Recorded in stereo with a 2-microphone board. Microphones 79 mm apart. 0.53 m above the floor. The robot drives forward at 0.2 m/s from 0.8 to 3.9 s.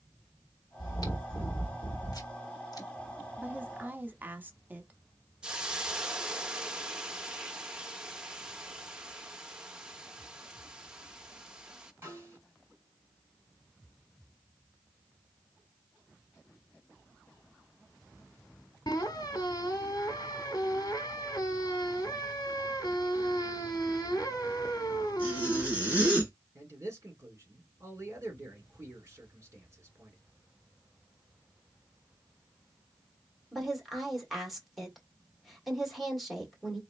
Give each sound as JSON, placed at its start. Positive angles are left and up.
{"t": 0.8, "sound": "chewing", "side_deg": 55, "distance_m": 1.6}
{"t": 3.4, "sound": "a woman speaking", "side_deg": -25, "distance_m": 0.8}
{"t": 5.4, "sound": "a hiss", "side_deg": -15, "distance_m": 0.6}
{"t": 12.0, "sound": "a snare drum", "side_deg": -25, "distance_m": 2.5}
{"t": 18.9, "sound": "a squeak", "side_deg": 55, "distance_m": 1.0}
{"t": 25.2, "sound": "a zipper", "side_deg": -20, "distance_m": 2.5}
{"t": 26.6, "sound": "a man speaking", "side_deg": -35, "distance_m": 1.6}
{"t": 33.5, "sound": "a woman speaking", "side_deg": 0, "distance_m": 1.8}